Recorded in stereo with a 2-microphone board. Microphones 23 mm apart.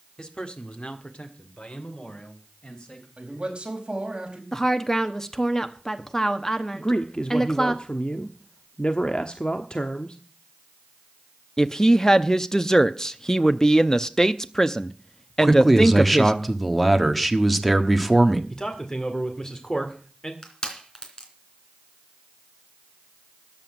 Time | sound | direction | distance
0.2 | a man speaking | 35° left (ahead or behind) | 1.9 m
3.2 | a man speaking | 40° right (ahead or behind) | 5 m
4.5 | a woman speaking | 20° left (ahead or behind) | 1.1 m
6.7 | a man speaking | 40° left (ahead or behind) | 1.0 m
11.6 | a woman speaking | 25° left (ahead or behind) | 0.6 m
15.4 | a man speaking | centre (ahead or behind) | 1.4 m
18.5 | a man speaking | 25° left (ahead or behind) | 2 m
20.4 | crushing | 35° left (ahead or behind) | 3.5 m